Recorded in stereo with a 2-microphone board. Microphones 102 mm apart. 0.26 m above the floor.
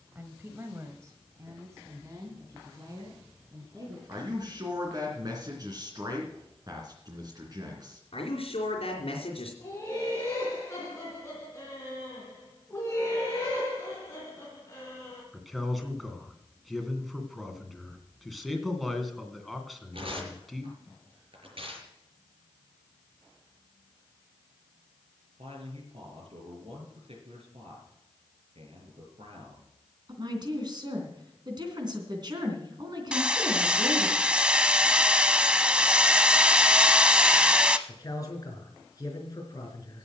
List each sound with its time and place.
0.1 s a woman speaking: 20° right (ahead or behind), 1.4 m; by 4.0 s 30° right (ahead or behind), 4 m
4.1 s a man speaking: 40° right (ahead or behind), 2.5 m
8.1 s a man speaking: 70° left (ahead or behind), 3.5 m
9.6 s laughter: 30° left (ahead or behind), 3.5 m
15.3 s a man speaking: centre (ahead or behind), 2.5 m
19.9 s tearing paper: 65° right (ahead or behind), 5.5 m
25.4 s a man speaking: 75° right (ahead or behind), 5.5 m
30.1 s a woman speaking: 45° right (ahead or behind), 3 m
33.1 s hammering: 10° right (ahead or behind), 0.7 m
37.9 s a man speaking: 35° left (ahead or behind), 4.5 m